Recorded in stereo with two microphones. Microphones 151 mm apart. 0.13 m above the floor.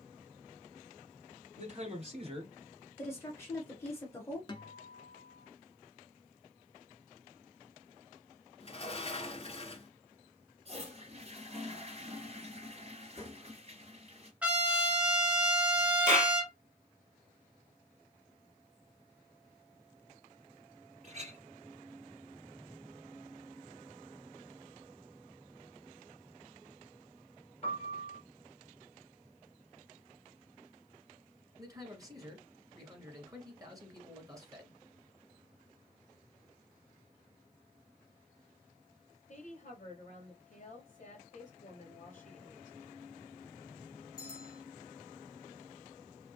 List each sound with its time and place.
1.6 s a man speaking: 50° right (ahead or behind), 1.9 m; by 2.9 s 30° right (ahead or behind), 1.8 m
3.0 s a woman speaking: 15° left (ahead or behind), 1.7 m
4.5 s a guitar: 30° left (ahead or behind), 0.7 m
8.6 s a sliding door: 40° left (ahead or behind), 0.7 m
10.7 s a toilet flushing: 40° right (ahead or behind), 1.9 m
14.4 s a trumpet: 10° right (ahead or behind), 1.0 m
16.1 s a clap: 45° right (ahead or behind), 1.5 m
21.0 s a clink: 50° right (ahead or behind), 1.3 m
27.6 s a piano: 45° left (ahead or behind), 1.8 m
31.6 s a man speaking: 25° right (ahead or behind), 1.5 m
39.3 s a woman speaking: 50° left (ahead or behind), 2.5 m
44.2 s a bell: 30° left (ahead or behind), 3 m